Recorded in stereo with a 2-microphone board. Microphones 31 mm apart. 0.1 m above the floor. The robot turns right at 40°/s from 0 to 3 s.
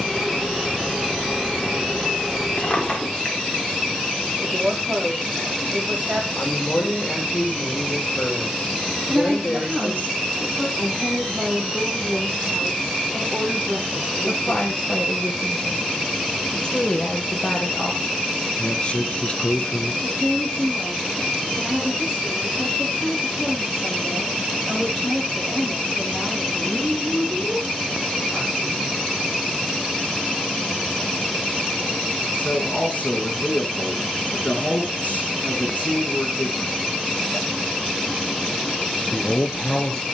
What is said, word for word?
Door closed. Paper step on the morning after you leave for very, very house. I handed my daughter's house and ordered breakfast. The fire started within me. Truly, I was about it all. That search was closed for me. The curious thing was, it had a history which I should try to tell you someday, and which makes it almost dramatic. So also with Leopold, the hopes of the team were different. The old palace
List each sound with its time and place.
2.6 s a drawer: 40° left (ahead or behind), 3.5 m; by 3.4 s 25° left (ahead or behind), 3.5 m
4.4 s a woman speaking: 55° right (ahead or behind), 7 m
6.4 s a woman speaking: 45° left (ahead or behind), 7.5 m
9.1 s a woman speaking: 35° right (ahead or behind), 4 m
10.8 s a woman speaking: 40° right (ahead or behind), 4.5 m
14.3 s a woman speaking: 30° left (ahead or behind), 3.5 m
18.6 s a man speaking: 35° left (ahead or behind), 1.4 m
20.0 s a woman speaking: 10° left (ahead or behind), 9 m
26.6 s a woman speaking: 5° right (ahead or behind), 5 m
32.3 s a man speaking: 55° left (ahead or behind), 7.5 m
39.1 s a man speaking: 25° left (ahead or behind), 1.8 m